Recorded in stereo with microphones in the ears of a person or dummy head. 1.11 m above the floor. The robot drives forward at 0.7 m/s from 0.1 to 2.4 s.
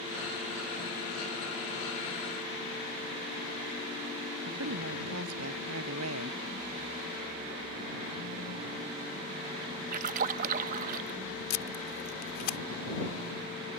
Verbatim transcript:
Pretty hard prospect either way.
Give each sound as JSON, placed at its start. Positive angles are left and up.
{"t": 4.4, "sound": "a woman speaking", "side_deg": -85}
{"t": 9.9, "sound": "a splash", "side_deg": -45}
{"t": 11.5, "sound": "tape being pulled", "side_deg": 50}